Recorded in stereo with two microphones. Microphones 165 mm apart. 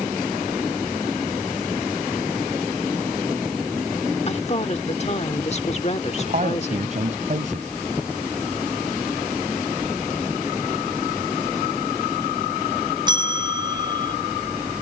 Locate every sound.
4.3 s a woman speaking: 40° left (ahead or behind)
6.2 s a man speaking: 50° right (ahead or behind)
13.1 s a bell: 25° right (ahead or behind)